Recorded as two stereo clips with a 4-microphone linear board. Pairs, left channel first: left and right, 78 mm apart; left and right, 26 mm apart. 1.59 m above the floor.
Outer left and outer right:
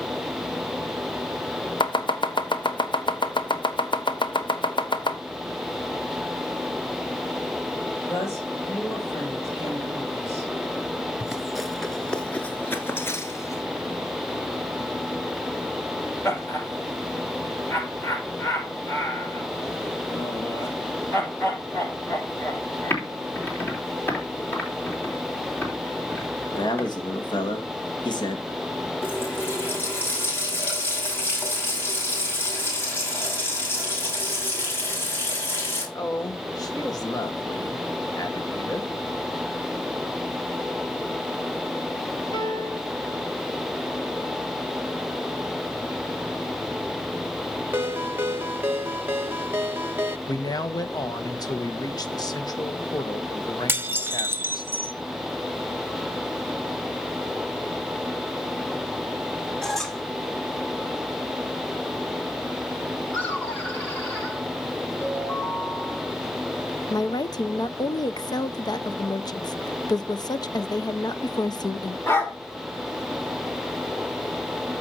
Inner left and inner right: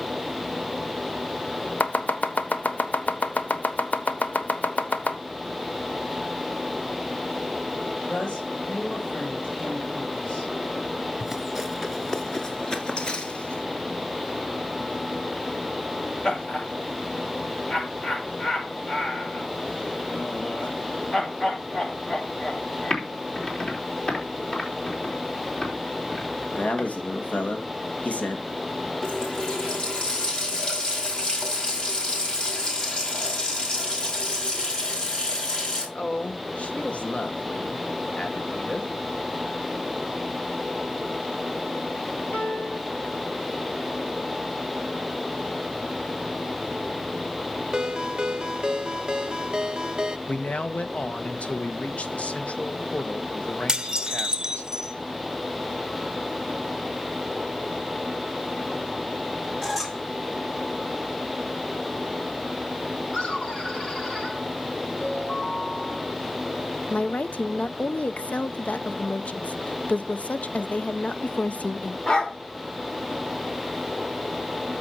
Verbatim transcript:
Thus, you will find That was a little fellow, he said. Oh, she was lovely. Happy with her. We now went on until we reached the central portal of the Ranger's Caverns. My writing not only excelled to that of the merchants, but was such as they had not before seen in.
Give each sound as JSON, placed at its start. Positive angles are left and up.
{"t": 1.8, "sound": "chopping", "side_deg": 80, "distance_m": 1.3}
{"t": 8.1, "sound": "a woman speaking", "side_deg": 35, "distance_m": 8.5}
{"t": 11.2, "sound": "running footsteps", "side_deg": -10, "distance_m": 1.6}
{"t": 16.2, "sound": "laughter", "side_deg": 35, "distance_m": 5.5}
{"t": 22.9, "sound": "typing on a keyboard", "side_deg": 30, "distance_m": 3.5}
{"t": 26.5, "sound": "a man speaking", "side_deg": 65, "distance_m": 2.5}
{"t": 29.0, "sound": "a running tap", "side_deg": 30, "distance_m": 8.5}
{"t": 36.0, "sound": "a woman speaking", "side_deg": 50, "distance_m": 1.5}
{"t": 42.3, "sound": "a piano", "side_deg": 80, "distance_m": 3.0}
{"t": 47.7, "sound": "a ringtone", "side_deg": -25, "distance_m": 0.9}
{"t": 50.3, "sound": "a man speaking", "side_deg": 55, "distance_m": 1.1}
{"t": 53.7, "sound": "dishes clattering", "side_deg": -25, "distance_m": 0.8}
{"t": 59.6, "sound": "a squeak", "side_deg": 5, "distance_m": 1.7}
{"t": 63.1, "sound": "laughter", "side_deg": 25, "distance_m": 6.0}
{"t": 65.0, "sound": "a ringtone", "side_deg": 25, "distance_m": 7.5}
{"t": 66.9, "sound": "a woman speaking", "side_deg": 60, "distance_m": 0.6}
{"t": 72.1, "sound": "a dog barking", "side_deg": 30, "distance_m": 2.0}